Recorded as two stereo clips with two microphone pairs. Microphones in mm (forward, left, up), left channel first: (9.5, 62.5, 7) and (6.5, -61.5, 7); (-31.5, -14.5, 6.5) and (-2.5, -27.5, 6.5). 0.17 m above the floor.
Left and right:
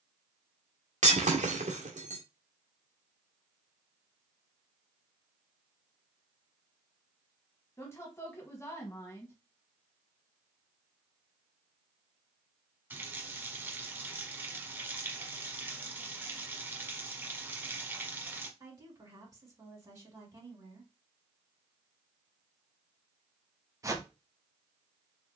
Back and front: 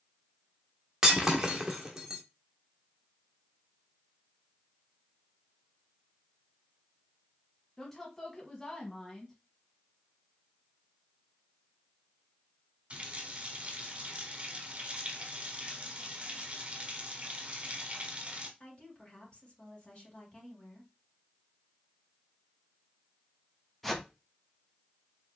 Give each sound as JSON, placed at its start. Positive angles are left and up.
{"t": 1.0, "sound": "breaking glass", "azimuth_deg": -100, "distance_m": 1.3}
{"t": 7.8, "sound": "a woman speaking", "azimuth_deg": 110, "distance_m": 1.4}
{"t": 12.9, "sound": "a running tap", "azimuth_deg": -30, "distance_m": 1.1}
{"t": 18.6, "sound": "a woman speaking", "azimuth_deg": -150, "distance_m": 3.5}
{"t": 23.8, "sound": "a whoosh", "azimuth_deg": -125, "distance_m": 1.1}